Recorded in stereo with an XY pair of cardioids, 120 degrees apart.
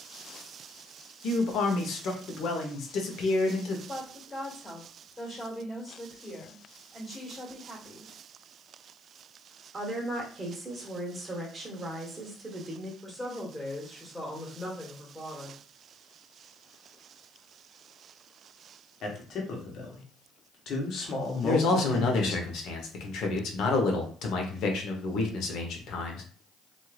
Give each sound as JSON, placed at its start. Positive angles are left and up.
{"t": 1.2, "sound": "a man speaking", "azimuth_deg": 60, "distance_m": 0.9}
{"t": 3.9, "sound": "a woman speaking", "azimuth_deg": 15, "distance_m": 1.6}
{"t": 9.7, "sound": "a woman speaking", "azimuth_deg": -25, "distance_m": 1.1}
{"t": 13.0, "sound": "a woman speaking", "azimuth_deg": 10, "distance_m": 1.6}
{"t": 19.0, "sound": "a man speaking", "azimuth_deg": 55, "distance_m": 1.1}
{"t": 21.4, "sound": "a man speaking", "azimuth_deg": 70, "distance_m": 0.9}